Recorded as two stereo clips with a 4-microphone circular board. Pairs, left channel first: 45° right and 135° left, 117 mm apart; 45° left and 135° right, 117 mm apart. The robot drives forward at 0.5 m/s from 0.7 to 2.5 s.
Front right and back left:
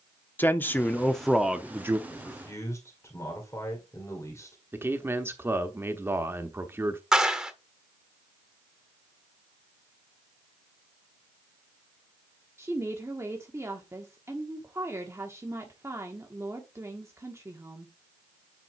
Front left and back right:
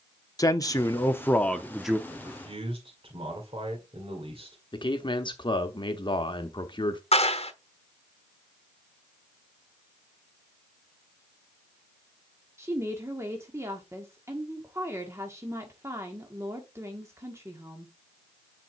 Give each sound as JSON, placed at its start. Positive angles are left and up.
{"t": 0.4, "sound": "a man speaking", "azimuth_deg": 15, "distance_m": 0.8}
{"t": 2.1, "sound": "a man speaking", "azimuth_deg": -100, "distance_m": 2.0}
{"t": 4.7, "sound": "a man speaking", "azimuth_deg": 70, "distance_m": 0.9}
{"t": 7.1, "sound": "a clap", "azimuth_deg": 50, "distance_m": 1.1}
{"t": 12.6, "sound": "a woman speaking", "azimuth_deg": 180, "distance_m": 1.2}